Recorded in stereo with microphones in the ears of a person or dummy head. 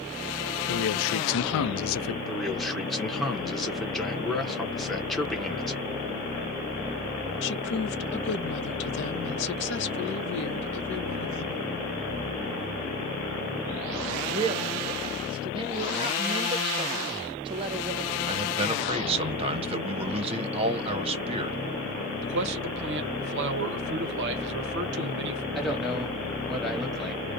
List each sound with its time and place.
0.7 s a man speaking: 75° left (ahead or behind), 0.5 m
2.3 s a man speaking: centre (ahead or behind), 0.8 m
7.4 s a woman speaking: 60° left (ahead or behind), 0.7 m
14.3 s a woman speaking: 30° right (ahead or behind), 0.6 m
18.3 s a man speaking: 35° right (ahead or behind), 0.7 m
22.2 s a man speaking: 65° right (ahead or behind), 0.5 m
25.6 s a man speaking: 5° left (ahead or behind), 1.0 m